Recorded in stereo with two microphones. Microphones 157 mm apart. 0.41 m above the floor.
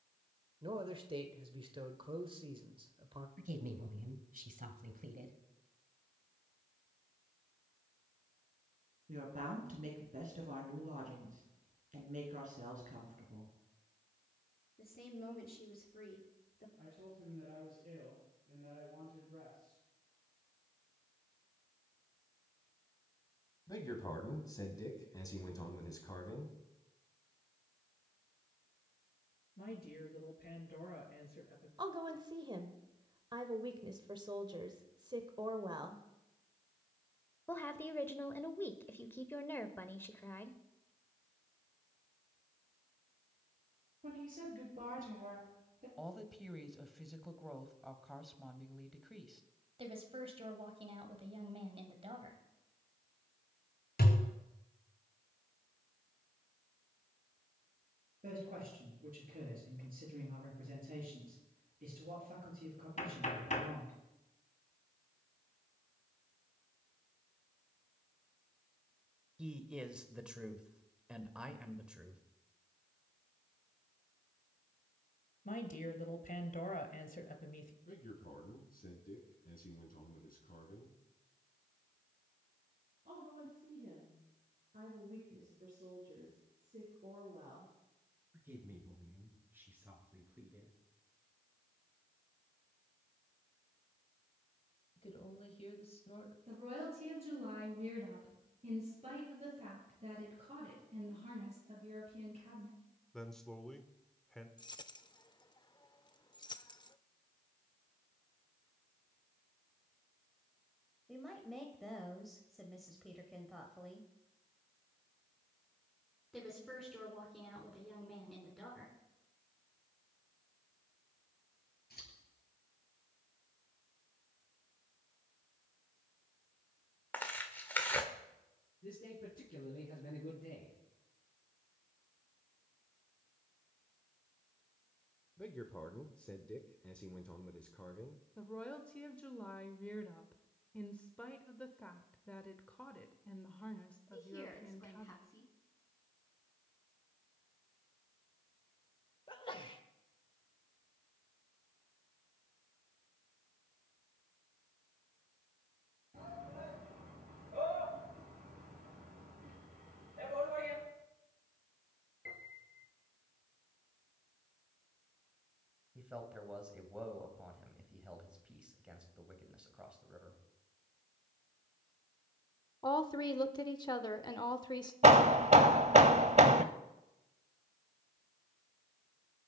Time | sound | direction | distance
0.6 | a man speaking | 35° right (ahead or behind) | 1.5 m
3.4 | a woman speaking | 60° right (ahead or behind) | 1.9 m
9.1 | a woman speaking | 55° right (ahead or behind) | 4.5 m
14.8 | a woman speaking | 70° left (ahead or behind) | 6.5 m
16.8 | a man speaking | 60° right (ahead or behind) | 8 m
23.7 | a man speaking | 25° left (ahead or behind) | 3.5 m
29.6 | a woman speaking | 80° left | 7 m
31.8 | a woman speaking | 30° right (ahead or behind) | 1.3 m
37.5 | a woman speaking | 15° left (ahead or behind) | 1.2 m
44.0 | a woman speaking | 60° right (ahead or behind) | 7.5 m
46.0 | a woman speaking | centre (ahead or behind) | 1.8 m
49.8 | a woman speaking | 40° right (ahead or behind) | 2 m
54.0 | a thud | 80° left | 3.5 m
58.2 | a man speaking | 65° right (ahead or behind) | 9 m
63.0 | knocking | 50° left (ahead or behind) | 2 m
69.4 | a man speaking | 5° right (ahead or behind) | 1.6 m
75.5 | a woman speaking | 60° left (ahead or behind) | 2 m
77.8 | a man speaking | 65° left (ahead or behind) | 5 m
83.0 | a woman speaking | 50° right (ahead or behind) | 6 m
88.3 | a woman speaking | 15° right (ahead or behind) | 5 m
95.0 | a woman speaking | 40° left (ahead or behind) | 3 m
96.5 | a woman speaking | 45° right (ahead or behind) | 8 m
103.1 | a man speaking | 5° left (ahead or behind) | 1.2 m
104.6 | keys jangling | 25° left (ahead or behind) | 0.5 m
111.1 | a woman speaking | centre (ahead or behind) | 1.7 m
116.3 | a woman speaking | centre (ahead or behind) | 4 m
121.9 | scissors | 80° left | 7.5 m
127.1 | tearing paper | 10° left (ahead or behind) | 1.5 m
128.8 | a man speaking | 70° left (ahead or behind) | 5 m
135.4 | a man speaking | 5° left (ahead or behind) | 1.0 m
138.4 | a woman speaking | 10° left (ahead or behind) | 1.1 m
144.1 | a woman speaking | 20° left (ahead or behind) | 4 m
149.3 | a sneeze | 35° left (ahead or behind) | 1.3 m
156.1 | a shout | 65° right (ahead or behind) | 8 m
162.2 | a piano | 70° left (ahead or behind) | 2.5 m
165.9 | a man speaking | 5° right (ahead or behind) | 2.5 m
172.8 | a woman speaking | 30° left (ahead or behind) | 0.9 m
175.0 | hammering | 45° right (ahead or behind) | 0.8 m